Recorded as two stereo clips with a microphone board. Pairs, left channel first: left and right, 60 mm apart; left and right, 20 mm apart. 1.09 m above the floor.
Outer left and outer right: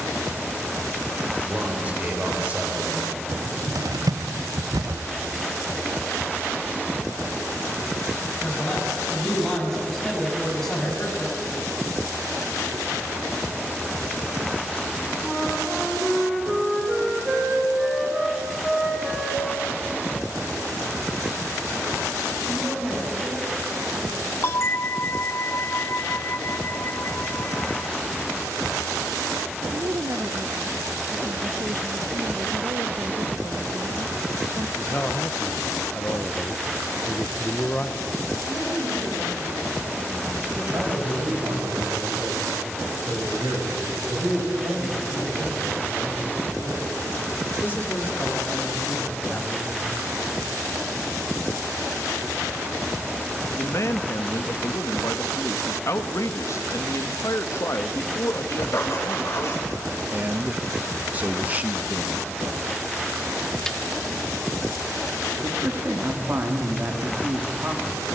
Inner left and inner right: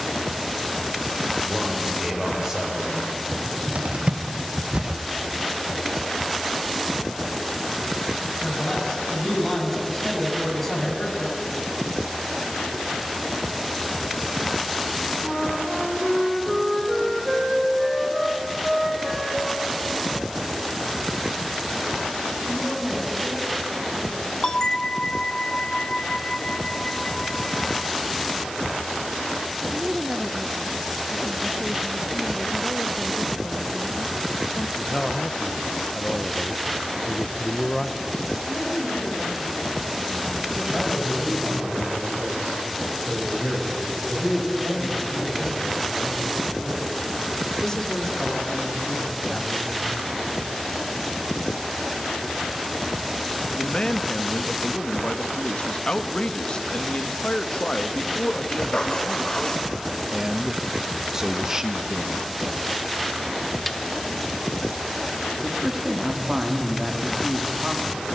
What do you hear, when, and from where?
1.4 s a man speaking: 25° right (ahead or behind), 5 m
3.3 s a cupboard door: 80° right, 0.6 m
8.4 s a man speaking: 5° left (ahead or behind), 6.5 m
15.2 s a flute: 5° right (ahead or behind), 4.5 m
22.5 s a woman speaking: 35° right (ahead or behind), 7 m
24.4 s a bell: 45° left (ahead or behind), 0.6 m
29.7 s a woman speaking: 60° right (ahead or behind), 0.8 m
34.8 s a man speaking: 30° left (ahead or behind), 0.9 m
38.4 s a woman speaking: 55° right (ahead or behind), 5.5 m
40.7 s a man speaking: 65° right (ahead or behind), 7.5 m
47.6 s a man speaking: 30° left (ahead or behind), 3.5 m
53.6 s a man speaking: 55° left (ahead or behind), 1.6 m
58.6 s writing: 45° left (ahead or behind), 6.5 m
60.1 s a man speaking: 25° right (ahead or behind), 1.0 m
63.7 s a snare drum: 10° left (ahead or behind), 0.9 m
65.3 s a man speaking: 35° right (ahead or behind), 2.5 m